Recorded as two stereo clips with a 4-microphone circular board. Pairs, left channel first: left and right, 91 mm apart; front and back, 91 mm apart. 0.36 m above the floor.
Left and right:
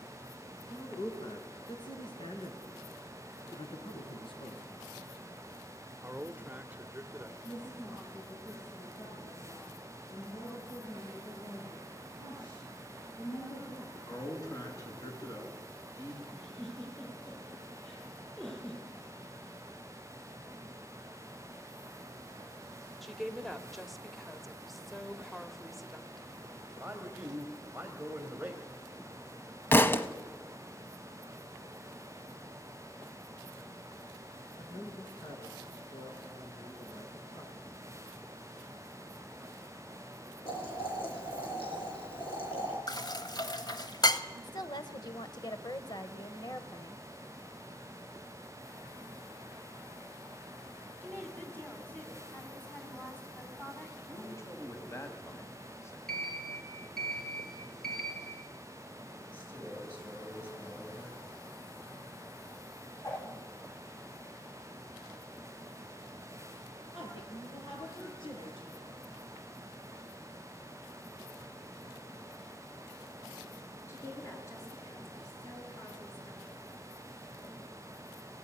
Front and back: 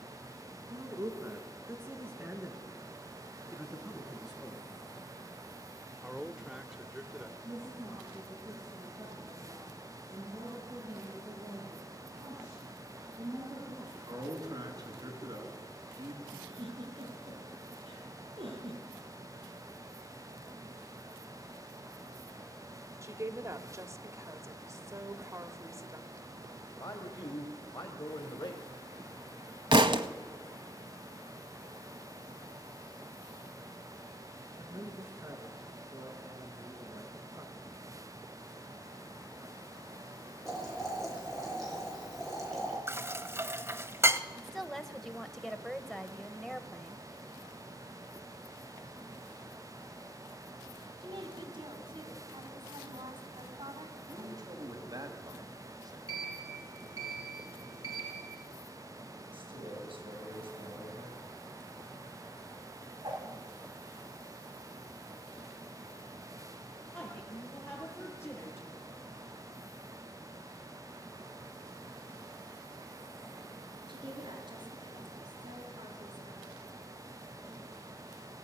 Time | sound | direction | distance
0.7 | a man speaking | 125° left | 4 m
6.0 | a man speaking | 110° right | 1.0 m
7.4 | a woman speaking | 115° left | 7.5 m
14.0 | a man speaking | 135° left | 5.5 m
16.3 | a giggle | 170° left | 8 m
23.0 | a woman speaking | straight behind | 1.3 m
26.7 | a man speaking | 20° right | 1.7 m
29.7 | a thud | 155° left | 0.9 m
34.6 | a man speaking | 120° left | 4 m
40.5 | boiling | 85° left | 6.5 m
42.9 | dishes clattering | 120° left | 1.0 m
44.3 | a woman speaking | 85° left | 1.3 m
51.0 | a woman speaking | 160° left | 3.5 m
54.1 | a man speaking | 145° left | 2.5 m
56.1 | a sliding door | 5° left | 4 m
59.3 | a man speaking | 165° left | 7 m
63.0 | a whoosh | 135° left | 9 m
66.9 | a woman speaking | 65° left | 6.5 m
73.9 | a woman speaking | 145° left | 6 m